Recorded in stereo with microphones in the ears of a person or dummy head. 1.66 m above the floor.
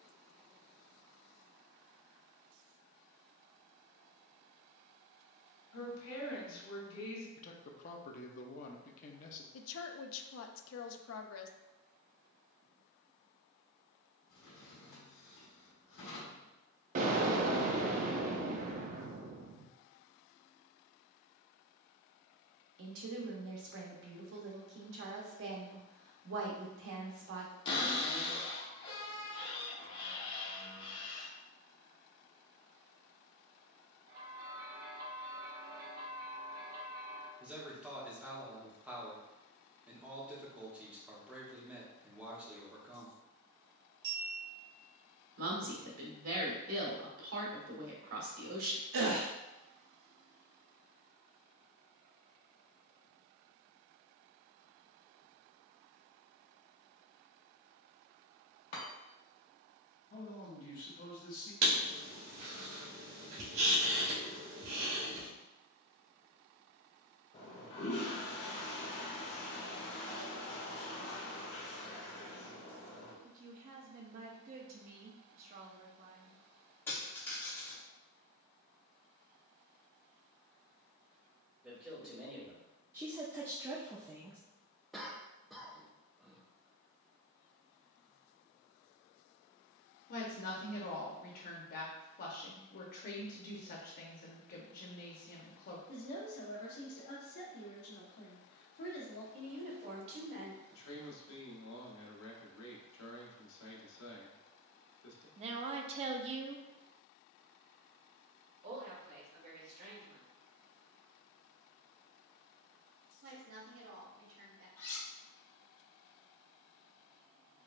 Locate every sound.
5.7 s a woman speaking: 75° left (ahead or behind), 1.6 m
7.4 s a man speaking: 45° left (ahead or behind), 0.6 m
9.5 s a woman speaking: 75° left (ahead or behind), 0.5 m
14.3 s a drawer: 60° left (ahead or behind), 1.5 m
16.9 s an explosion: 45° right (ahead or behind), 0.6 m
22.8 s a woman speaking: 65° right (ahead or behind), 0.9 m
27.6 s a cupboard door: 25° left (ahead or behind), 0.9 m
34.1 s a bell: 50° right (ahead or behind), 0.7 m
37.4 s a man speaking: 5° right (ahead or behind), 1.3 m
44.0 s a clink: 60° right (ahead or behind), 1.4 m
45.4 s a woman speaking: 80° right, 1.4 m
48.9 s a gasp: 70° right (ahead or behind), 0.7 m
58.7 s a chime: 55° left (ahead or behind), 1.8 m
60.1 s a man speaking: 50° left (ahead or behind), 1.4 m
61.6 s writing: 60° right (ahead or behind), 1.4 m
67.3 s a toilet flushing: 30° left (ahead or behind), 1.2 m
73.2 s a woman speaking: 45° right (ahead or behind), 0.8 m
76.9 s a dropped coin: 10° left (ahead or behind), 1.9 m
81.6 s a man speaking: 5° right (ahead or behind), 2.0 m
82.9 s a woman speaking: 15° right (ahead or behind), 0.6 m
84.9 s a cough: centre (ahead or behind), 0.9 m
90.1 s a woman speaking: 50° left (ahead or behind), 0.9 m
95.9 s a woman speaking: 75° left (ahead or behind), 1.0 m
99.3 s a woman speaking: 45° right (ahead or behind), 1.7 m
100.7 s a man speaking: 80° left, 1.1 m
105.4 s a woman speaking: 35° right (ahead or behind), 0.6 m
108.6 s a woman speaking: 55° right (ahead or behind), 1.8 m
113.2 s a woman speaking: 70° right (ahead or behind), 1.8 m
114.8 s cutlery clinking: 10° left (ahead or behind), 1.4 m